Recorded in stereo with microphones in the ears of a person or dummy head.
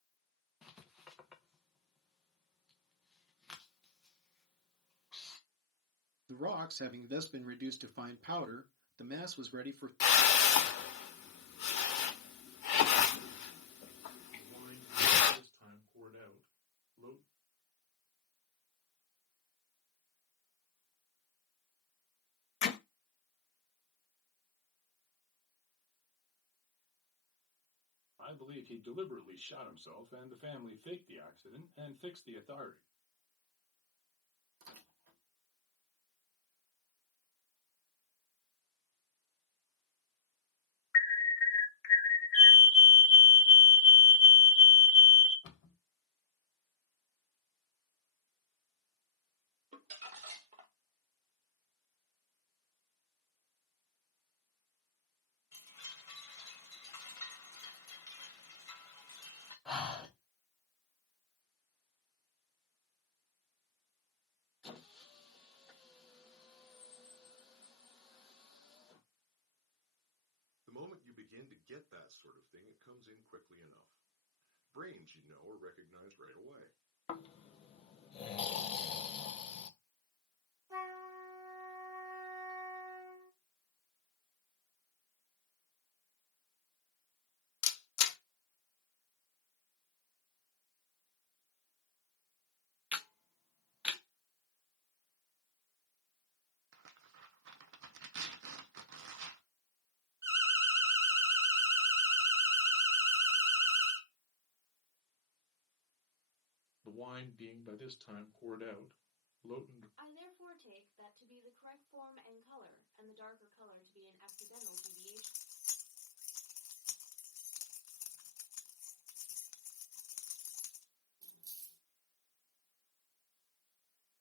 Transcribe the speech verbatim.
The rocks having thus been reduced to fine powder, the mass was ready for wine this time poured out. Load. I believe he deliberately shot himself, and the family faked the accident and fixed the authority. The moment you begin to get that sort of thing, it comes in quickly enough. Brains, you know, are recognized right away. The wine being by this time poured out, Lowton... I therefore take that to be the correct form and color, and the darker color to be an accidental deviation.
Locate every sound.
0.6 s writing: centre (ahead or behind), 0.6 m
6.3 s a man speaking: 45° right (ahead or behind), 0.7 m
10.0 s a whoosh: 50° left (ahead or behind), 1.1 m
14.4 s a man speaking: 40° right (ahead or behind), 1.7 m
22.6 s hammering: 35° left (ahead or behind), 1.2 m
28.2 s a man speaking: 30° right (ahead or behind), 1.3 m
34.6 s tearing paper: 45° right (ahead or behind), 1.5 m
40.9 s an alarm: 55° left (ahead or behind), 1.2 m
42.3 s a fire alarm: 20° right (ahead or behind), 2 m
45.4 s a cupboard door: 60° left (ahead or behind), 1.6 m
49.7 s crumpling: 40° right (ahead or behind), 0.8 m
55.5 s a chime: 20° left (ahead or behind), 1.4 m
59.6 s breathing: centre (ahead or behind), 1.1 m
64.6 s a squeak: centre (ahead or behind), 1.2 m
70.7 s a man speaking: 60° right (ahead or behind), 1.0 m
77.1 s snoring: 30° left (ahead or behind), 0.9 m
80.7 s a flute: 15° right (ahead or behind), 0.6 m
87.6 s a camera shutter: 90° left, 0.9 m
92.9 s a camera shutter: 5° right (ahead or behind), 0.6 m
96.7 s tearing paper: 60° right (ahead or behind), 0.5 m
100.2 s an alarm: 15° right (ahead or behind), 0.9 m
106.8 s a man speaking: 5° left (ahead or behind), 1.2 m
110.0 s a woman speaking: 35° right (ahead or behind), 1.8 m
114.3 s keys jangling: 60° left (ahead or behind), 0.7 m
121.2 s keys jangling: 15° right (ahead or behind), 0.7 m